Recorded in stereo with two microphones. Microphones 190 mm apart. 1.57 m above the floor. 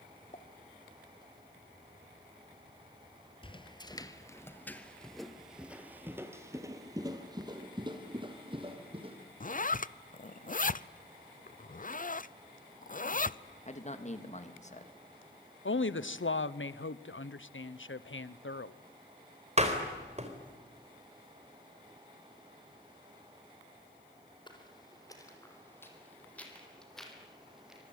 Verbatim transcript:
I did not need the money, he said. Only the Slav may hope to understand Chopin thoroughly.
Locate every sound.
0.3 s a pop: 40° left (ahead or behind), 2 m
3.4 s footsteps: 25° left (ahead or behind), 1.7 m; by 9.2 s 25° right (ahead or behind), 3.5 m
9.4 s a zipper: 45° left (ahead or behind), 0.5 m
13.7 s a man speaking: 35° left (ahead or behind), 2 m
15.7 s a woman speaking: 75° left (ahead or behind), 0.9 m
19.6 s a door slam: 35° right (ahead or behind), 4 m
24.5 s footsteps: 20° left (ahead or behind), 3.5 m; by 27.8 s 5° right (ahead or behind), 4 m